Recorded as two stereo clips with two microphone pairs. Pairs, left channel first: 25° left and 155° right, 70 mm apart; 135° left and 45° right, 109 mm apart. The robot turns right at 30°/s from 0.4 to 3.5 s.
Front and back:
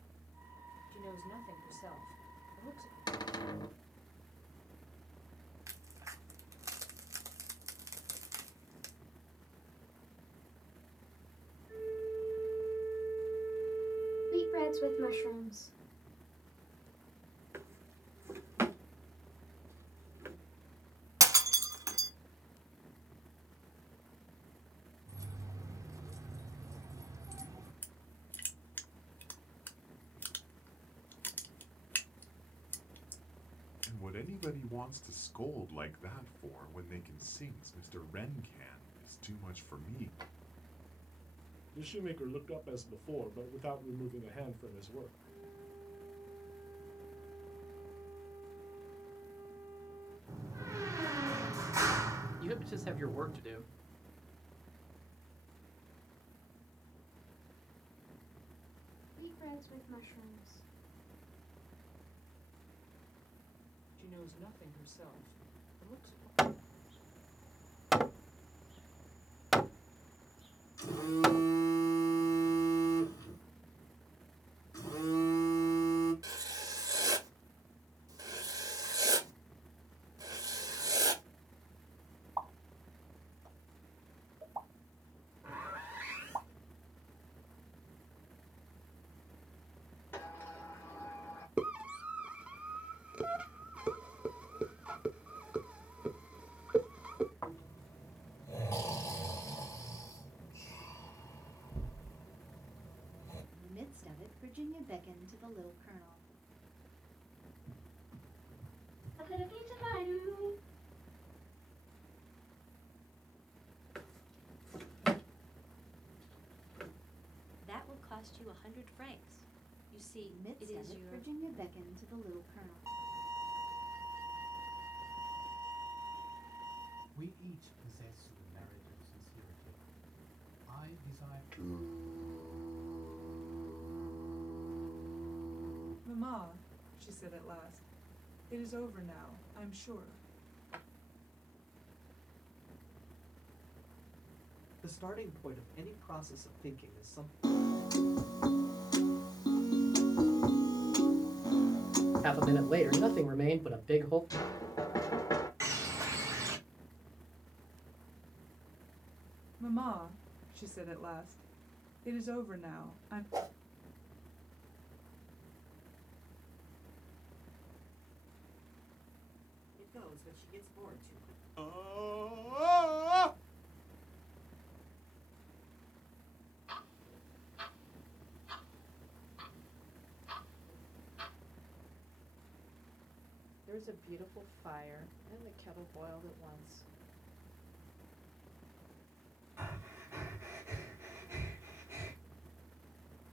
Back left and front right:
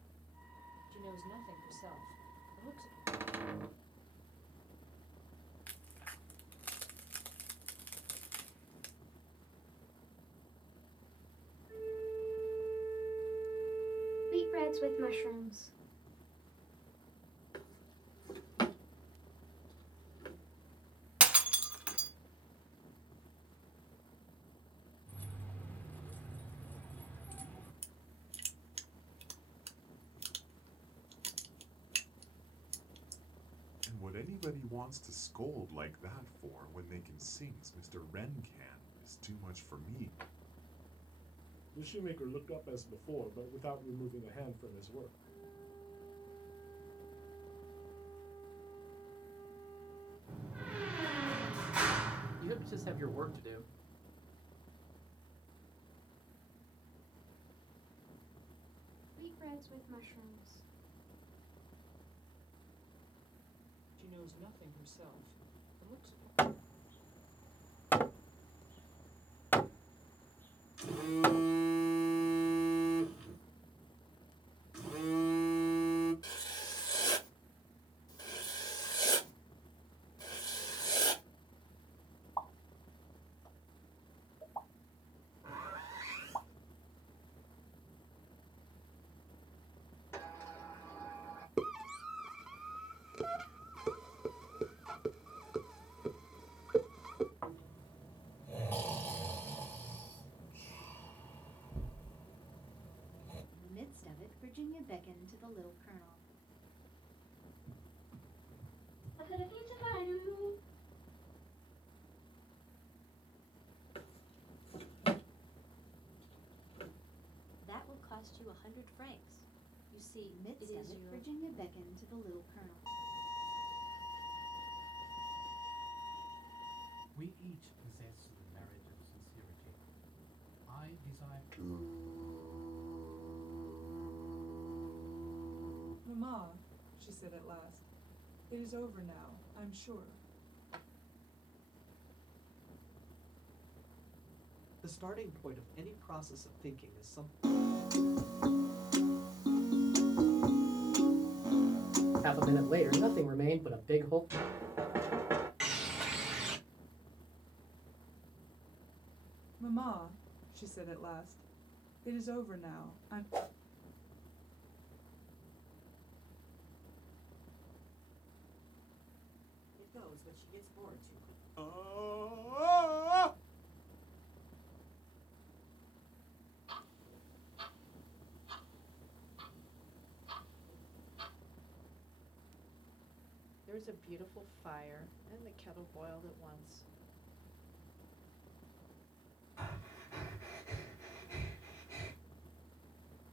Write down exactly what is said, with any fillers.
She knows nothing herself. It looks... Wheatbreads with mushrooms. What anybody wants to scold like that for when they can sing as Mister Wren can is too much for me. The shoemaker looked up as before, but without removing a hand from his work. You hypnotists have your work to do. Wheatbreads with mushrooms. She knows nothing herself. It looks... Virginia beckoned to the little colonel. That will cost you a hundred francs. You see, it is your... Virginia beckoned to the little colonel. We each possess the merit of sincerity. I desire to... Mamma, she said at last, it is over now, I'm sure. The starting point of any process of thinking is something. Half a minute later, nothing remained but a big hole. Mamma, she said at last, it is over now, I'm... But she gets bored too quick. Oh! There was a beautiful fire, and the kettle boiled at once.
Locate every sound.
0.9 s a woman speaking: 40° right, 1.5 m; by 3.0 s 25° left, 1.5 m
3.1 s a cupboard door: 20° left, 0.5 m; by 3.8 s 30° left, 0.5 m
5.7 s a crack: 160° right, 0.8 m
11.7 s a flute: 115° right, 1.1 m
14.3 s a woman speaking: 35° left, 1.7 m
17.5 s a drawer: 165° left, 0.8 m
21.2 s breaking glass: 125° right, 0.8 m
25.1 s keys jangling: 160° right, 0.7 m
27.8 s crushing: 40° right, 0.6 m
33.9 s a man speaking: 15° right, 0.9 m
40.2 s a drawer: 155° right, 1.1 m
41.7 s a man speaking: 125° left, 1.1 m
45.2 s a flute: 165° left, 1.2 m
50.3 s a door slam: 125° right, 1.0 m
52.4 s a man speaking: 80° right, 1.0 m
59.2 s a woman speaking: 5° left, 1.6 m
64.0 s a woman speaking: 40° right, 1.5 m
66.4 s hammering: 120° left, 0.5 m
70.8 s a phone buzzing: 35° left, 1.9 m
76.2 s writing: 175° right, 1.0 m
82.4 s a pop: 170° right, 0.6 m
85.4 s a zipper: 100° right, 1.7 m
90.1 s a sliding door: 75° left, 2.0 m
91.6 s a scream: 125° right, 0.7 m
97.4 s snoring: 65° left, 1.5 m
103.5 s a woman speaking: 175° right, 1.1 m
107.7 s a cupboard door: 120° right, 1.5 m
109.2 s singing: 125° left, 2 m
114.0 s a drawer: 110° left, 1.0 m
117.6 s a woman speaking: 105° left, 1.0 m
120.2 s a woman speaking: 175° left, 0.9 m
122.9 s a violin: straight behind, 0.6 m
127.2 s a man speaking: 150° right, 2.5 m
131.5 s singing: 95° right, 1.6 m
136.1 s a woman speaking: 65° right, 1.4 m
140.7 s a drawer: 95° right, 0.8 m
144.8 s a man speaking: 55° left, 1.2 m
147.4 s a piano: 10° left, 1.0 m
152.2 s a man speaking: 80° right, 1.5 m
154.3 s knocking: 15° left, 0.7 m
155.6 s a bird: 130° right, 1.5 m
159.6 s a woman speaking: 145° left, 0.7 m
163.3 s a whoosh: 165° right, 1.6 m
169.8 s a man speaking: 90° right, 1.7 m
171.6 s a scream: 100° left, 0.7 m
176.7 s ticking: 80° right, 1.3 m
183.7 s a woman speaking: 130° right, 1.2 m
189.6 s breathing: straight behind, 1.6 m